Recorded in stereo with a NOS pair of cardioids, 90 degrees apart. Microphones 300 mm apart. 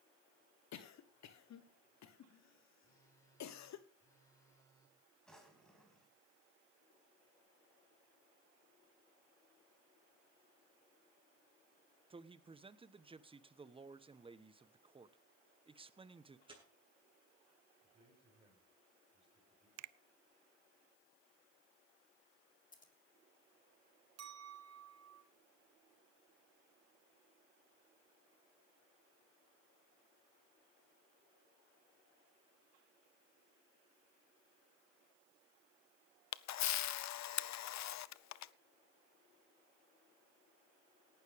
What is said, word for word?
So he presented the gypsy to the lords and ladies of the court, explaining to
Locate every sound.
0.7 s a cough: 65° left, 1.3 m
2.8 s a phone buzzing: 10° left, 4.5 m
5.3 s a drawer: straight ahead, 6 m
12.1 s a man speaking: 20° right, 1.2 m
16.5 s tearing paper: 20° right, 8 m
17.8 s a man speaking: 20° right, 7.5 m
19.8 s a finger snap: 70° right, 0.5 m
22.7 s scissors: 25° left, 3 m
24.2 s a clink: 55° right, 4.5 m
36.3 s a camera shutter: 65° left, 0.7 m